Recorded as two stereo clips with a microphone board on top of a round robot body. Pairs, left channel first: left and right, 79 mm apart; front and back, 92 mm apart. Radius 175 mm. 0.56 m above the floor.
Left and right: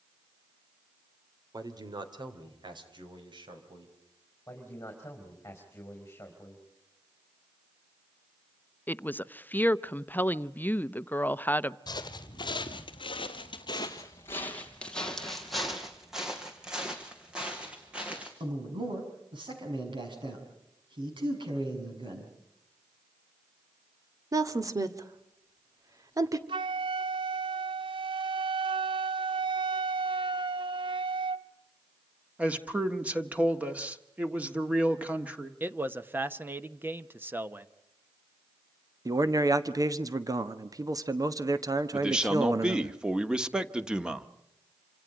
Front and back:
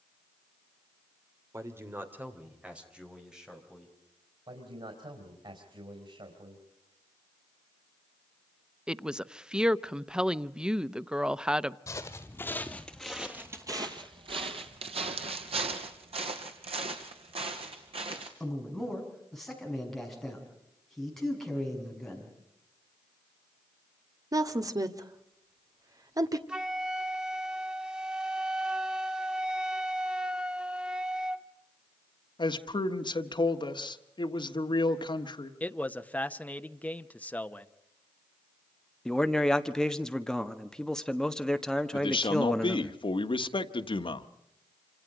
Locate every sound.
1.5 s a man speaking: 125° right, 2.5 m; by 3.9 s 95° right, 5 m
4.5 s a man speaking: 155° left, 4 m
8.9 s a woman speaking: 110° left, 0.9 m
11.9 s footsteps: 55° left, 1.1 m; by 18.3 s 165° right, 2.5 m
18.4 s a man speaking: 85° right, 6.5 m
24.3 s a woman speaking: 135° right, 1.7 m
26.5 s a flute: 100° right, 0.7 m
32.4 s a man speaking: 20° right, 1.7 m
35.6 s a man speaking: 60° right, 1.3 m
39.0 s a man speaking: 80° right, 1.4 m
41.9 s a man speaking: 10° right, 1.4 m